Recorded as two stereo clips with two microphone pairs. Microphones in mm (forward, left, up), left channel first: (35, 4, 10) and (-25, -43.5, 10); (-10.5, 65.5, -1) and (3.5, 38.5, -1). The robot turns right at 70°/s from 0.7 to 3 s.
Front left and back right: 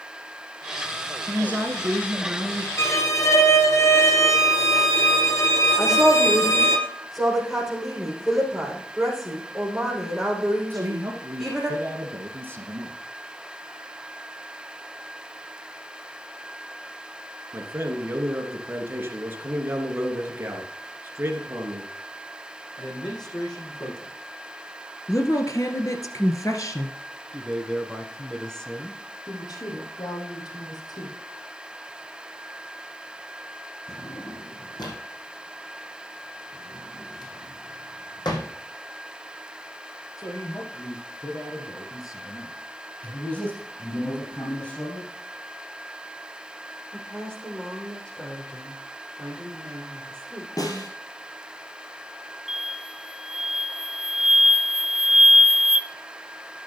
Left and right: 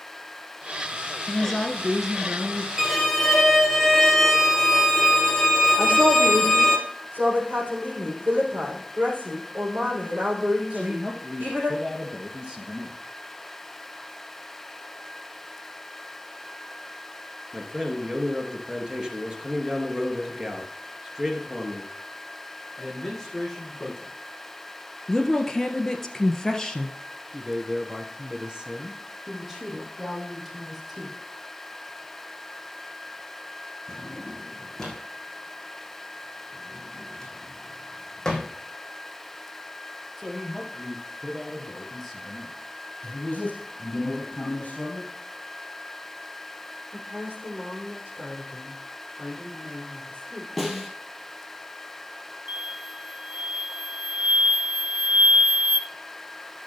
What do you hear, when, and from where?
1.3 s a woman speaking: 165° left, 1.2 m; by 2.7 s 95° right, 1.2 m
2.8 s a violin: 15° left, 2 m; by 6.8 s 30° left, 2 m
5.8 s a woman speaking: 55° right, 4.5 m
10.7 s a man speaking: 100° right, 1.8 m
17.5 s a man speaking: 105° right, 2.0 m
22.8 s a man speaking: 40° left, 5.5 m
25.1 s a woman speaking: 50° left, 1.6 m
27.3 s a man speaking: 35° right, 1.5 m
29.3 s a woman speaking: 25° left, 3.5 m
33.9 s a drawer: 50° left, 2.5 m
40.2 s a man speaking: 30° left, 2.5 m
43.0 s a man speaking: 90° left, 3 m
46.9 s a woman speaking: 35° right, 4 m
50.6 s a snare drum: 30° left, 2 m
52.5 s an explosion: 60° right, 0.6 m